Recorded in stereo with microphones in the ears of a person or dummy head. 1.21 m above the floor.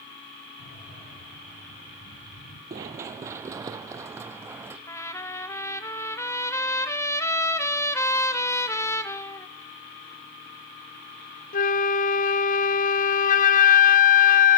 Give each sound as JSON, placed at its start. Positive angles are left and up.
{"t": 0.6, "sound": "breathing", "side_deg": 50, "distance_m": 3.0}
{"t": 2.7, "sound": "running footsteps", "side_deg": -20, "distance_m": 1.2}
{"t": 4.9, "sound": "a trumpet", "side_deg": 15, "distance_m": 1.3}
{"t": 11.5, "sound": "a flute", "side_deg": 45, "distance_m": 0.7}